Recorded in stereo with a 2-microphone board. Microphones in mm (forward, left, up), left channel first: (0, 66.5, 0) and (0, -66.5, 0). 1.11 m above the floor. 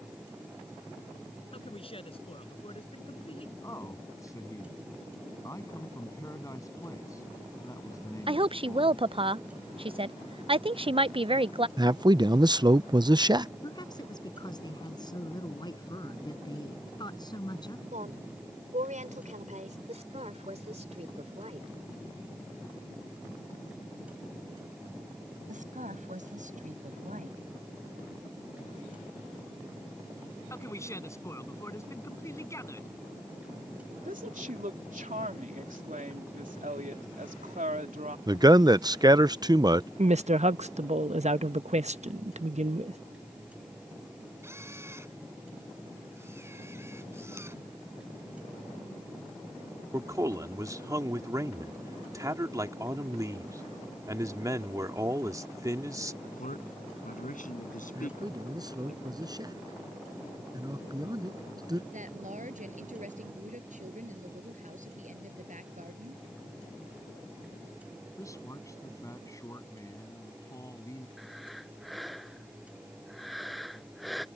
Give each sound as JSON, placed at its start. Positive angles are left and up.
{"t": 1.5, "sound": "a man speaking", "side_deg": 45}
{"t": 3.6, "sound": "a man speaking", "side_deg": 25}
{"t": 8.3, "sound": "a woman speaking", "side_deg": -40}
{"t": 11.8, "sound": "a man speaking", "side_deg": -35}
{"t": 13.6, "sound": "a woman speaking", "side_deg": 30}
{"t": 17.9, "sound": "a woman speaking", "side_deg": -70}
{"t": 19.9, "sound": "a woman speaking", "side_deg": -55}
{"t": 25.5, "sound": "a woman speaking", "side_deg": -70}
{"t": 30.5, "sound": "a man speaking", "side_deg": 20}
{"t": 34.0, "sound": "a woman speaking", "side_deg": -80}
{"t": 38.3, "sound": "a man speaking", "side_deg": -30}
{"t": 40.0, "sound": "a woman speaking", "side_deg": -55}
{"t": 44.4, "sound": "a camera shutter", "side_deg": -20}
{"t": 49.9, "sound": "a man speaking", "side_deg": -25}
{"t": 56.2, "sound": "a man speaking", "side_deg": 80}
{"t": 57.9, "sound": "a man speaking", "side_deg": -30}
{"t": 61.9, "sound": "a woman speaking", "side_deg": -70}
{"t": 68.2, "sound": "a man speaking", "side_deg": 25}
{"t": 71.2, "sound": "breathing", "side_deg": 0}